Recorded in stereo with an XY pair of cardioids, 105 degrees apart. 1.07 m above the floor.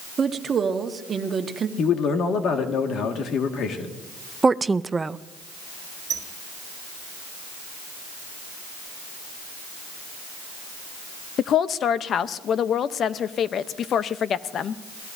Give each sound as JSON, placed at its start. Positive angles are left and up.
{"t": 0.2, "sound": "a woman speaking", "azimuth_deg": -40, "distance_m": 1.5}
{"t": 1.8, "sound": "a man speaking", "azimuth_deg": 65, "distance_m": 1.8}
{"t": 4.4, "sound": "a woman speaking", "azimuth_deg": -25, "distance_m": 0.5}
{"t": 6.1, "sound": "a squeak", "azimuth_deg": -45, "distance_m": 1.9}
{"t": 11.4, "sound": "a woman speaking", "azimuth_deg": 55, "distance_m": 0.7}